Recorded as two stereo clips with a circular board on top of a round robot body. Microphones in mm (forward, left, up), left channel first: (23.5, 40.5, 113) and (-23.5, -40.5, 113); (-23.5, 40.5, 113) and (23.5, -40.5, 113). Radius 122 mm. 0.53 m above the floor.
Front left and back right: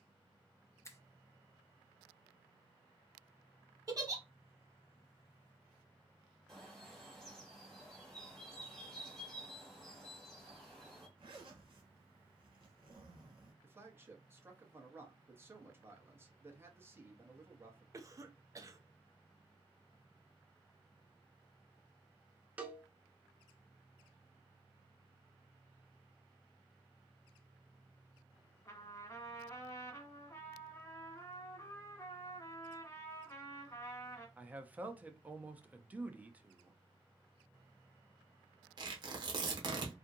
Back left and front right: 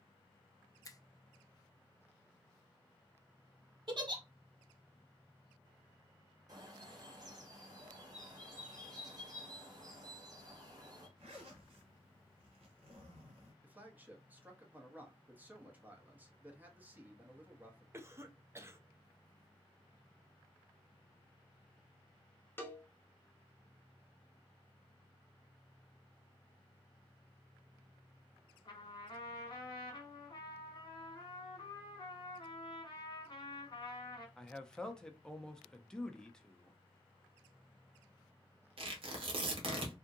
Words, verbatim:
The flagship struck upon a rock with so much violence that had the sea been a little rougher. I have felt it almost a duty to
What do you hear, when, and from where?
0.8 s a finger snap: 100° left, 0.6 m
3.9 s a giggle: 80° right, 1.1 m
6.5 s a bird: 25° right, 1.7 m
11.2 s a zipper: 80° right, 1.2 m
13.6 s a man speaking: 105° right, 1.0 m
17.9 s a cough: 100° right, 0.8 m
22.6 s a cowbell: 175° left, 0.8 m
28.6 s a trumpet: 105° left, 1.7 m
34.4 s a man speaking: 170° right, 0.7 m
38.8 s tearing paper: 75° right, 1.0 m